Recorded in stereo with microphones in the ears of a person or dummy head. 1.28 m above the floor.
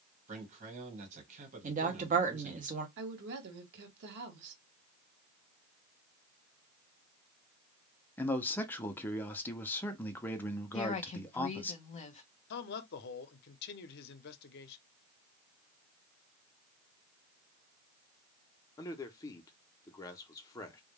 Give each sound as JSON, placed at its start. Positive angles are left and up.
{"t": 0.3, "sound": "a man speaking", "side_deg": -50, "distance_m": 1.3}
{"t": 1.6, "sound": "a woman speaking", "side_deg": -30, "distance_m": 0.5}
{"t": 3.0, "sound": "a woman speaking", "side_deg": -70, "distance_m": 1.2}
{"t": 8.2, "sound": "a man speaking", "side_deg": 5, "distance_m": 0.5}
{"t": 10.7, "sound": "a woman speaking", "side_deg": 45, "distance_m": 0.7}
{"t": 12.5, "sound": "a man speaking", "side_deg": 50, "distance_m": 0.6}
{"t": 18.8, "sound": "a man speaking", "side_deg": 10, "distance_m": 0.6}